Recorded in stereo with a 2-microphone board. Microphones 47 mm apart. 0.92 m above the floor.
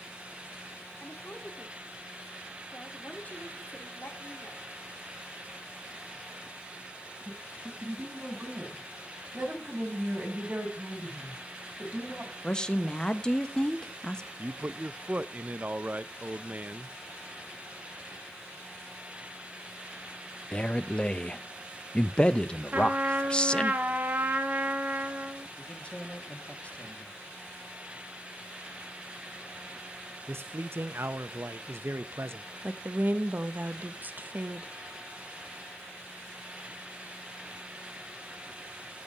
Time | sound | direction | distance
1.0 | a woman speaking | 35° left (ahead or behind) | 2.5 m
7.2 | a woman speaking | 25° right (ahead or behind) | 7 m
12.4 | a woman speaking | 15° left (ahead or behind) | 1.0 m
14.4 | a man speaking | 30° right (ahead or behind) | 0.5 m
20.5 | a man speaking | 20° left (ahead or behind) | 0.5 m
22.7 | a trumpet | 30° right (ahead or behind) | 1.2 m
25.6 | a man speaking | 25° left (ahead or behind) | 1.5 m
30.3 | a man speaking | 50° right (ahead or behind) | 0.7 m
32.6 | a woman speaking | 35° right (ahead or behind) | 0.7 m